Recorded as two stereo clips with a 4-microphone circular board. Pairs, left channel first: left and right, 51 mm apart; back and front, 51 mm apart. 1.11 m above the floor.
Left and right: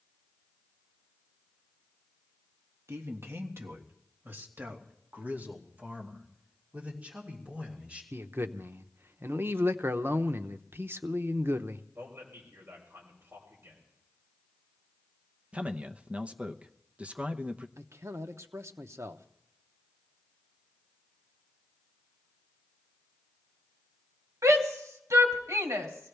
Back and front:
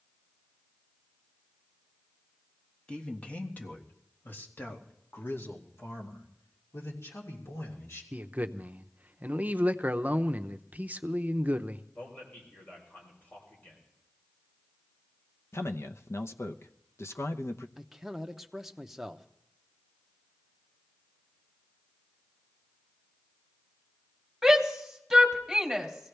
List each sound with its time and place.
2.9 s a man speaking: 110° right, 1.5 m; by 8.0 s 155° right, 4 m
8.1 s a man speaking: 55° right, 0.7 m
11.9 s a man speaking: 125° right, 3.5 m
15.5 s a man speaking: 155° right, 0.8 m
17.8 s a man speaking: 85° right, 0.8 m
24.4 s a shout: 85° right, 2.5 m